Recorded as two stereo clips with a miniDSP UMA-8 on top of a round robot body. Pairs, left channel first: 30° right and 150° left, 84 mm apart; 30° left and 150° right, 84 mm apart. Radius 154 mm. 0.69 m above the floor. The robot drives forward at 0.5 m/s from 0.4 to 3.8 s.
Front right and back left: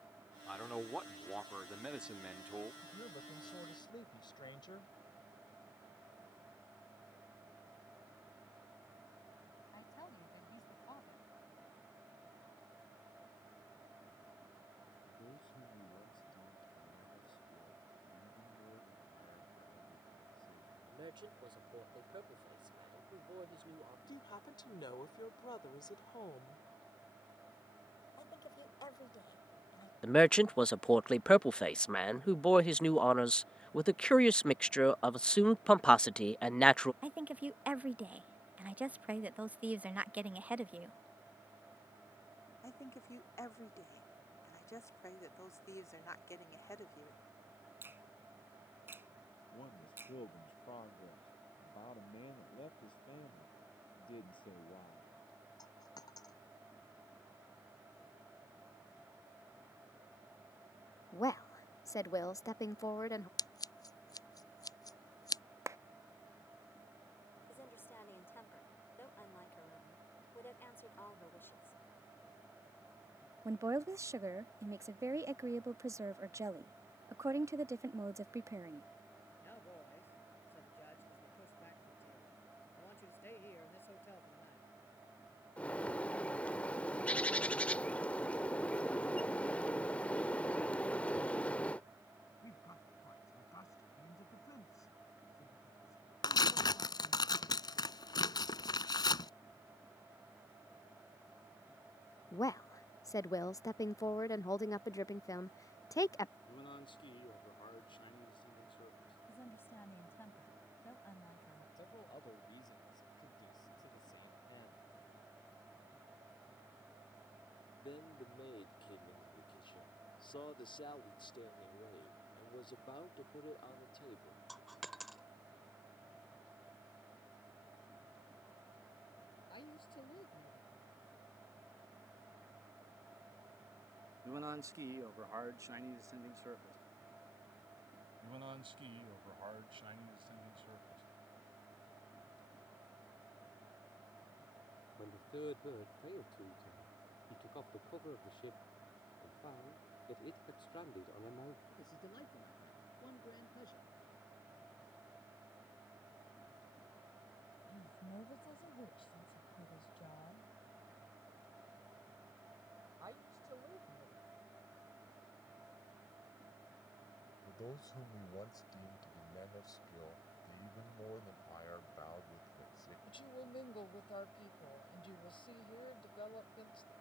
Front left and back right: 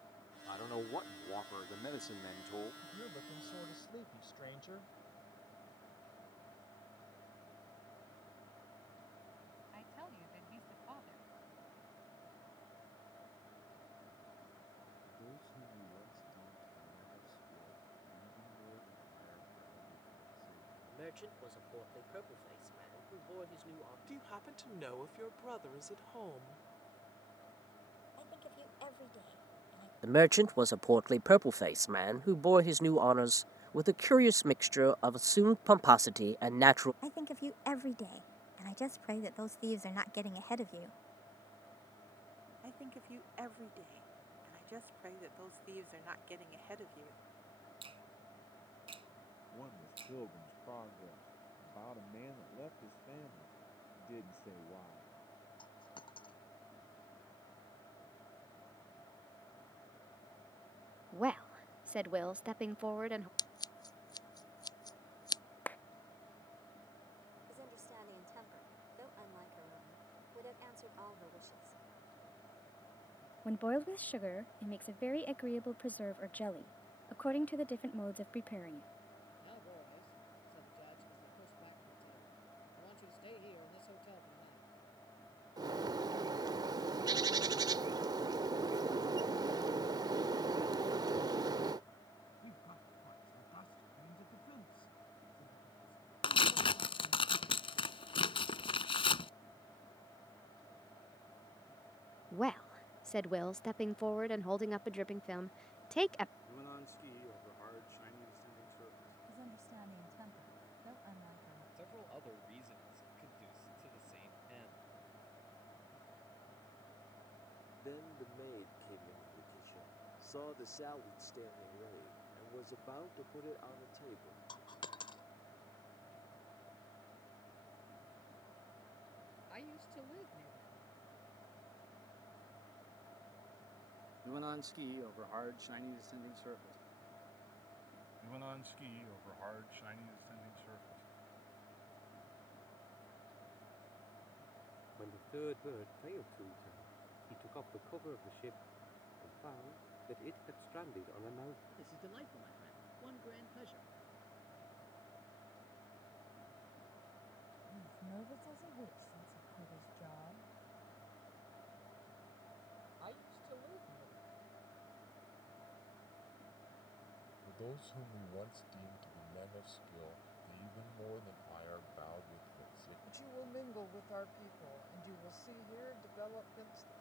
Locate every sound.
0.5 s a man speaking: 50° left; by 2.7 s 80° left
2.8 s a man speaking: straight ahead
9.7 s a woman speaking: 75° right
15.1 s a man speaking: 10° right
20.9 s a man speaking: 125° left
24.1 s a woman speaking: 65° right
28.2 s a woman speaking: 10° left
30.0 s a man speaking: 110° right
37.0 s a woman speaking: 80° left
42.6 s a woman speaking: 85° right
47.8 s a finger snap: 145° right
49.5 s a man speaking: 35° right
55.6 s a dropped coin: 10° left
61.1 s a woman speaking: 75° right
63.4 s scissors: straight ahead
65.7 s a clap: 100° left
67.5 s a woman speaking: 95° right
73.5 s a woman speaking: 100° left
79.4 s a man speaking: 35° left
85.6 s a bird: 105° right
92.4 s a man speaking: 20° left
96.2 s tearing paper: 10° left
102.3 s a woman speaking: 50° right
106.5 s a man speaking: 25° right
109.3 s a woman speaking: 95° right
111.8 s a man speaking: 70° right
117.8 s a man speaking: 25° right
124.5 s a dropped coin: 60° left
129.5 s a woman speaking: 50° right
134.2 s a man speaking: 170° right
138.2 s a man speaking: 140° left
145.0 s a man speaking: 35° right
151.7 s a man speaking: 65° right
157.7 s a woman speaking: 30° right
163.0 s a woman speaking: 160° right
167.4 s a man speaking: 10° left
173.1 s a woman speaking: 25° right